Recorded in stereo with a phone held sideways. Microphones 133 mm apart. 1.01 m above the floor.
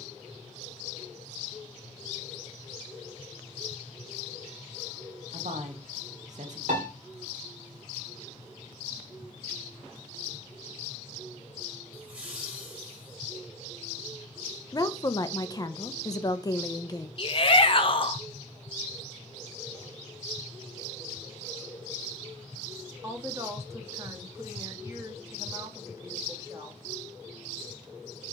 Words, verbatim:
Abide. Sensitive. Ralph will light my candle, Isabel gaily engaged. Yeah! All the dolls took turns putting their ears to the mouth of the beautiful shell.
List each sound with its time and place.
5.3 s a woman speaking: 65° right (ahead or behind), 1.4 m
6.7 s a piano: 65° right (ahead or behind), 1.8 m
11.9 s laughter: 10° right (ahead or behind), 3 m
14.7 s a woman speaking: 30° left (ahead or behind), 0.6 m
17.2 s a shout: 40° left (ahead or behind), 1.0 m
23.0 s a woman speaking: 20° right (ahead or behind), 1.8 m